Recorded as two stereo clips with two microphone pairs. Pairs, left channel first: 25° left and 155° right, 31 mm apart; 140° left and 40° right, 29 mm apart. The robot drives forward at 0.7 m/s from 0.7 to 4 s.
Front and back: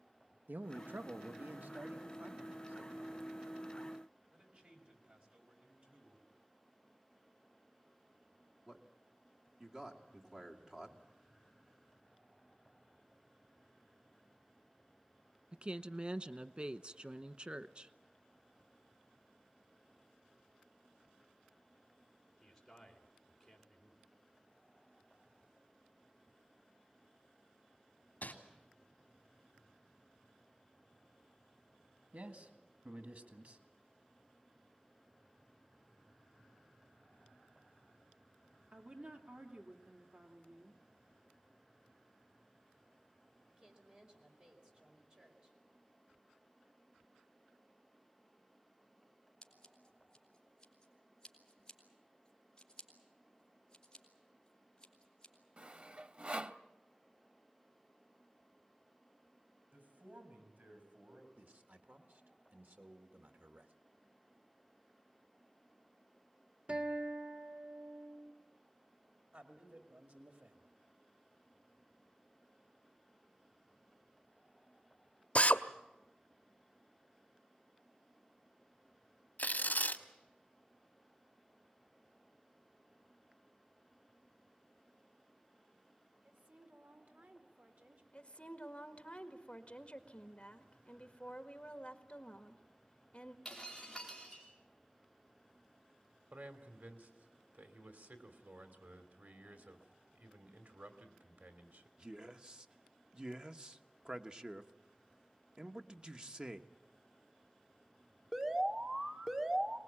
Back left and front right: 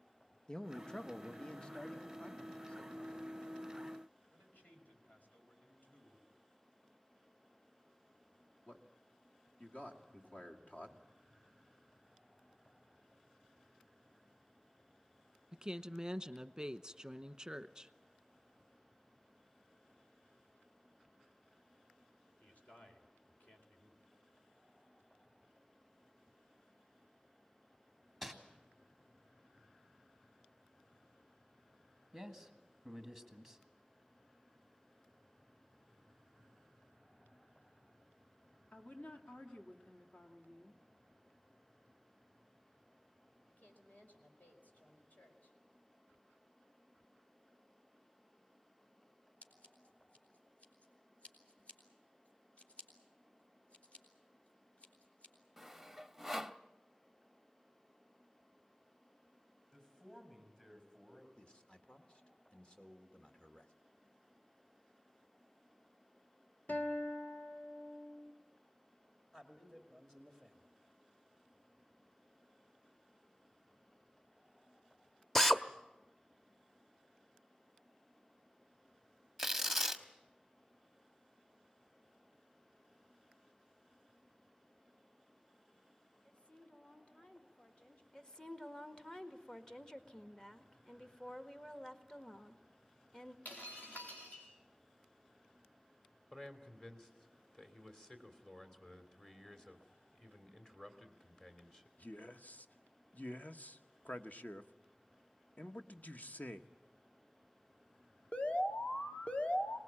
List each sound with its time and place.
0.5 s a man speaking: 160° right, 1.1 m; by 3.2 s 170° right, 3 m
4.3 s a man speaking: 160° left, 4.5 m
8.7 s a man speaking: 135° left, 3 m
15.5 s a woman speaking: 110° right, 0.9 m
22.4 s a man speaking: 115° left, 4 m
28.2 s crumpling: 55° left, 3 m
32.1 s a man speaking: 135° right, 1.7 m
38.7 s a woman speaking: 165° left, 1.7 m
43.5 s a woman speaking: 145° left, 4.5 m
49.4 s scissors: 95° left, 3.5 m
55.6 s sawing: 130° right, 0.8 m
59.7 s a man speaking: 155° right, 7 m
61.4 s a man speaking: 170° right, 1.7 m
66.7 s a guitar: 160° left, 1.4 m
69.3 s a man speaking: 155° right, 2 m
75.3 s a drill: 60° left, 0.8 m
79.4 s tearing paper: 45° left, 1.2 m
86.2 s a woman speaking: 175° right, 2 m
88.1 s a woman speaking: 75° left, 1.7 m
93.5 s breaking glass: 120° left, 4.5 m
96.3 s a man speaking: 155° right, 2.5 m
102.0 s a man speaking: 150° left, 1.1 m
108.3 s an alarm: 140° left, 1.2 m